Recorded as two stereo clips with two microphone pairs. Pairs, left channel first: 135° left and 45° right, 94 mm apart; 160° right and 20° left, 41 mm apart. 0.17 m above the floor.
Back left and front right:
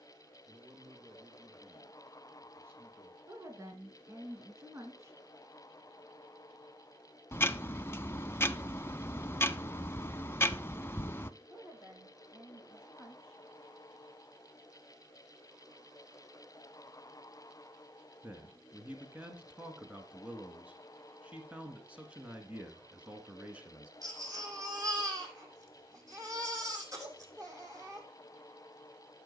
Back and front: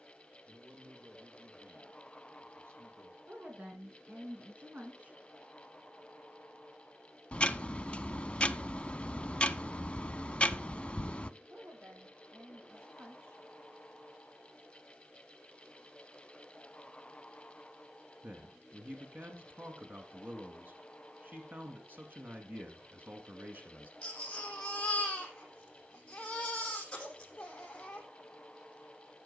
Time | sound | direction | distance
0.5 | a man speaking | 20° left | 3.5 m
3.3 | a woman speaking | straight ahead | 2.0 m
7.3 | ticking | 170° left | 0.6 m
11.5 | a woman speaking | 40° left | 9.5 m
18.2 | a man speaking | 30° left | 2 m
24.0 | a baby crying | 95° right | 3 m